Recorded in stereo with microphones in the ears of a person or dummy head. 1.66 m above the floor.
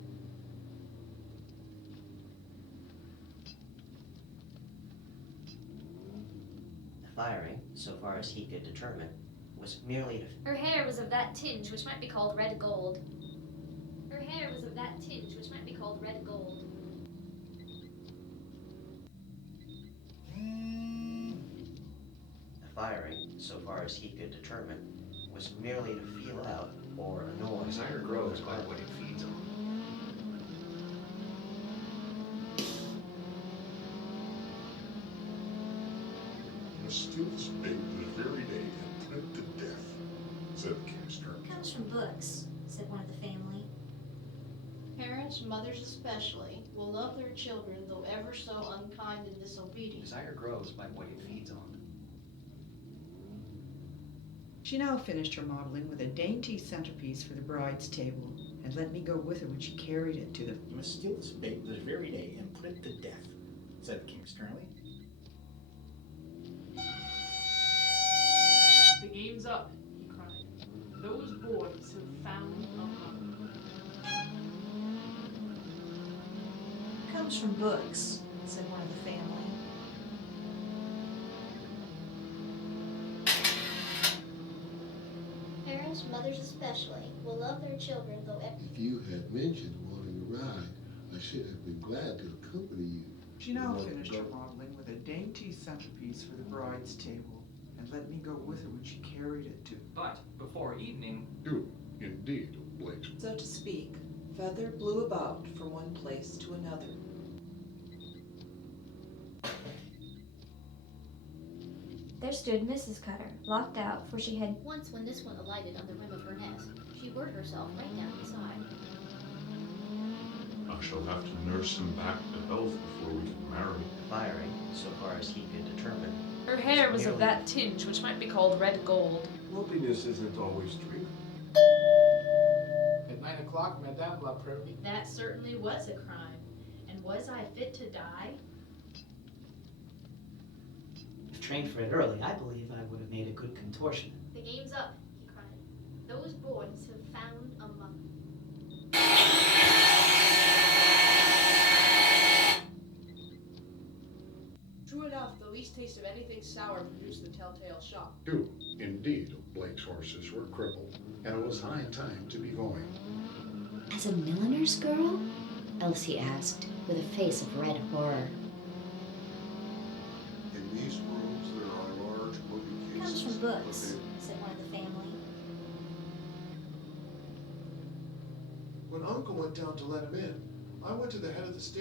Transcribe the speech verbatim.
The firing, so far as he could determine, was merely to... Her hair was of that tinge which might be called red gold. Her hair was of that tinge which might be called red gold. The firing, so far as he could determine, was merely to feel out or annoy. Desire grows by what it feeds on. The stills made the very day and put to death, said the caster. It comes from books, said one of the family. Parents, mothers especially, will love their children, though ever so unkind and disobedient. Desire grows by what it feeds on. She now finished her modeling with a dainty centerpiece for the bride's table, and let me go with her when she carried it to the... You must steal this babe this very day and put it to death, said the king sternly. The game's up, he cried. Those boys have found a home. It comes from books, said one of the family. Parents, mothers especially, will love their children, though ever... If you had mentioned wanting to ride, I should have been glad to accompany you. She now finished her modeling with a dainty centerpiece for the bride's table, and let me go with her when she carried it to... But before evening... You, indeed, oblige. So to speak, Feather blew about from one place to another. There stood Missus Cutter, locked out, for she had... Once when this one alighted on the rim of her nest, she worked herself right down inside. I shall have to nurse him back to health before we can marry. Firing, so far as he could determine. Her hair was of that tinge which might be called red gold. Loveliness isn't always true. At nine o'clock, Madame La Prairie. That certainly was a crime. And was I fit to die? If trained for it early, I believe I would have made a good contortionist. The game's up, he cried. Those boys have found a mother. True enough, the least taste of anything sour produced the telltale shock. Two, indeed, Blake's horses were crippled, and it was high time to be going. As a milliner's girl? Elsie asked, with a face of red horror. In these rooms there are large bookcases. It comes from books, said one of the family. When Uncle went down to let him in, I went to the head of the stairs.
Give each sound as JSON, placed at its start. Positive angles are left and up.
{"t": 7.0, "sound": "a man speaking", "side_deg": -40, "distance_m": 0.8}
{"t": 10.4, "sound": "a woman speaking", "side_deg": -80, "distance_m": 0.7}
{"t": 14.1, "sound": "a woman speaking", "side_deg": 55, "distance_m": 0.8}
{"t": 20.2, "sound": "a phone buzzing", "side_deg": 25, "distance_m": 1.3}
{"t": 22.6, "sound": "a man speaking", "side_deg": 10, "distance_m": 0.9}
{"t": 27.6, "sound": "a man speaking", "side_deg": -15, "distance_m": 1.2}
{"t": 32.6, "sound": "a snare drum", "side_deg": -30, "distance_m": 0.5}
{"t": 36.7, "sound": "a man speaking", "side_deg": -40, "distance_m": 1.3}
{"t": 41.4, "sound": "a woman speaking", "side_deg": -65, "distance_m": 1.4}
{"t": 45.0, "sound": "a woman speaking", "side_deg": -40, "distance_m": 1.1}
{"t": 50.0, "sound": "a man speaking", "side_deg": -60, "distance_m": 1.2}
{"t": 54.6, "sound": "a woman speaking", "side_deg": 50, "distance_m": 0.5}
{"t": 60.7, "sound": "a man speaking", "side_deg": -25, "distance_m": 0.5}
{"t": 66.8, "sound": "a violin", "side_deg": 30, "distance_m": 1.5}
{"t": 69.0, "sound": "a woman speaking", "side_deg": 5, "distance_m": 0.5}
{"t": 74.0, "sound": "a violin", "side_deg": -10, "distance_m": 0.6}
{"t": 77.1, "sound": "a woman speaking", "side_deg": -50, "distance_m": 0.9}
{"t": 83.3, "sound": "a camera shutter", "side_deg": 5, "distance_m": 1.2}
{"t": 85.6, "sound": "a woman speaking", "side_deg": -65, "distance_m": 1.5}
{"t": 88.6, "sound": "a man speaking", "side_deg": -45, "distance_m": 1.4}
{"t": 93.4, "sound": "a woman speaking", "side_deg": 50, "distance_m": 0.8}
{"t": 99.9, "sound": "a man speaking", "side_deg": -55, "distance_m": 0.7}
{"t": 101.5, "sound": "a man speaking", "side_deg": 5, "distance_m": 0.7}
{"t": 103.2, "sound": "a woman speaking", "side_deg": -20, "distance_m": 1.1}
{"t": 109.4, "sound": "a squeak", "side_deg": -20, "distance_m": 0.6}
{"t": 112.2, "sound": "a woman speaking", "side_deg": -20, "distance_m": 0.5}
{"t": 114.6, "sound": "a woman speaking", "side_deg": -20, "distance_m": 0.9}
{"t": 120.7, "sound": "a man speaking", "side_deg": 25, "distance_m": 0.8}
{"t": 124.0, "sound": "a man speaking", "side_deg": 0, "distance_m": 0.8}
{"t": 126.5, "sound": "a woman speaking", "side_deg": 80, "distance_m": 0.5}
{"t": 129.5, "sound": "a man speaking", "side_deg": -20, "distance_m": 1.5}
{"t": 131.5, "sound": "a bell", "side_deg": 40, "distance_m": 1.2}
{"t": 133.1, "sound": "a man speaking", "side_deg": -55, "distance_m": 1.5}
{"t": 134.8, "sound": "a woman speaking", "side_deg": -65, "distance_m": 1.4}
{"t": 141.3, "sound": "a man speaking", "side_deg": -65, "distance_m": 0.9}
{"t": 144.3, "sound": "a woman speaking", "side_deg": -60, "distance_m": 1.4}
{"t": 148.9, "sound": "a blender", "side_deg": -40, "distance_m": 1.2}
{"t": 154.9, "sound": "a woman speaking", "side_deg": -20, "distance_m": 0.8}
{"t": 158.3, "sound": "a man speaking", "side_deg": -5, "distance_m": 1.0}
{"t": 163.9, "sound": "a woman speaking", "side_deg": -35, "distance_m": 0.5}
{"t": 170.5, "sound": "a man speaking", "side_deg": -80, "distance_m": 0.9}
{"t": 172.9, "sound": "a woman speaking", "side_deg": -20, "distance_m": 0.8}
{"t": 178.9, "sound": "a man speaking", "side_deg": -55, "distance_m": 1.1}